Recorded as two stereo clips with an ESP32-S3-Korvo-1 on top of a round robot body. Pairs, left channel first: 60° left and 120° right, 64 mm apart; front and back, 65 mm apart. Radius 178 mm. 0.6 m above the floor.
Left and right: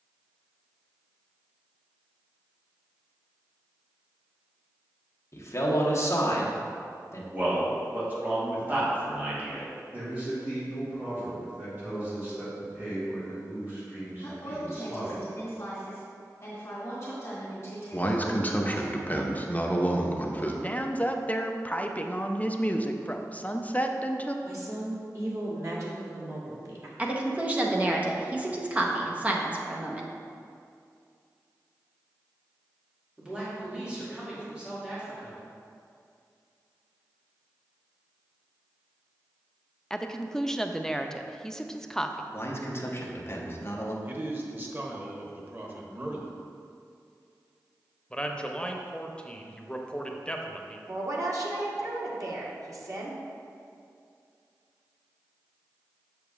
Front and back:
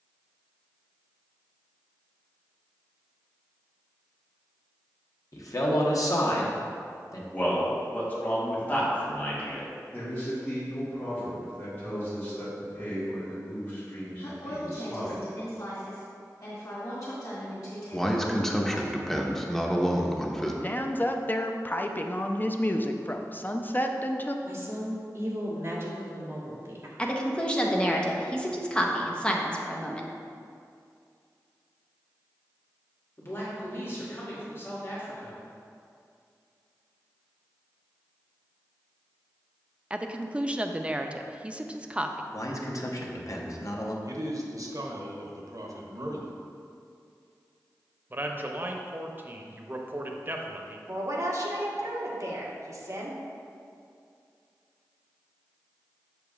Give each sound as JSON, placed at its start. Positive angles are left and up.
{"t": 5.3, "sound": "a man speaking", "azimuth_deg": 20, "distance_m": 1.2}
{"t": 7.3, "sound": "a man speaking", "azimuth_deg": -60, "distance_m": 1.8}
{"t": 9.9, "sound": "a man speaking", "azimuth_deg": -60, "distance_m": 1.9}
{"t": 14.2, "sound": "a woman speaking", "azimuth_deg": 15, "distance_m": 1.9}
{"t": 17.9, "sound": "a man speaking", "azimuth_deg": 75, "distance_m": 0.9}
{"t": 20.6, "sound": "a woman speaking", "azimuth_deg": 15, "distance_m": 0.6}
{"t": 24.4, "sound": "a woman speaking", "azimuth_deg": -140, "distance_m": 1.9}
{"t": 27.0, "sound": "a woman speaking", "azimuth_deg": -65, "distance_m": 1.0}
{"t": 33.2, "sound": "a man speaking", "azimuth_deg": -50, "distance_m": 2.0}
{"t": 39.9, "sound": "a woman speaking", "azimuth_deg": 130, "distance_m": 0.6}
{"t": 42.3, "sound": "a man speaking", "azimuth_deg": 15, "distance_m": 1.0}
{"t": 44.0, "sound": "a man speaking", "azimuth_deg": -175, "distance_m": 1.1}
{"t": 48.1, "sound": "a man speaking", "azimuth_deg": 130, "distance_m": 0.7}
{"t": 50.9, "sound": "a woman speaking", "azimuth_deg": -150, "distance_m": 1.2}